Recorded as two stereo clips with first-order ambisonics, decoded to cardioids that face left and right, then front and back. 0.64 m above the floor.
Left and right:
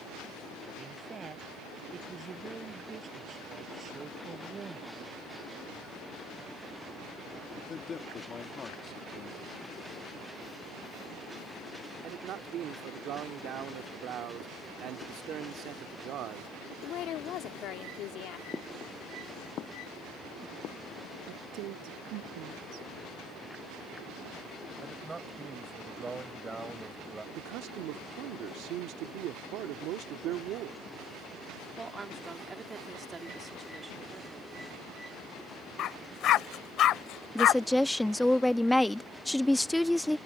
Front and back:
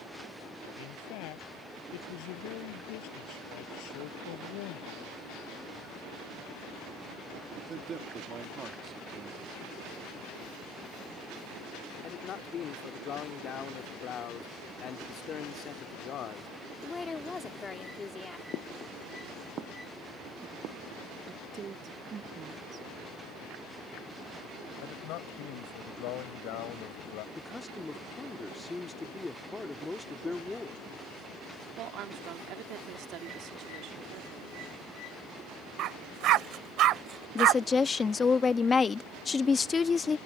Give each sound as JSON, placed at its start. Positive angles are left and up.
{"t": 0.8, "sound": "a man speaking", "azimuth_deg": -20}
{"t": 7.5, "sound": "a man speaking", "azimuth_deg": 135}
{"t": 12.0, "sound": "a man speaking", "azimuth_deg": -50}
{"t": 16.8, "sound": "a woman speaking", "azimuth_deg": 70}
{"t": 18.5, "sound": "footsteps", "azimuth_deg": 10}
{"t": 21.2, "sound": "a woman speaking", "azimuth_deg": -115}
{"t": 24.8, "sound": "a man speaking", "azimuth_deg": -15}
{"t": 27.4, "sound": "a man speaking", "azimuth_deg": -80}
{"t": 31.8, "sound": "a woman speaking", "azimuth_deg": -160}
{"t": 35.8, "sound": "a dog barking", "azimuth_deg": 135}
{"t": 37.4, "sound": "a woman speaking", "azimuth_deg": 10}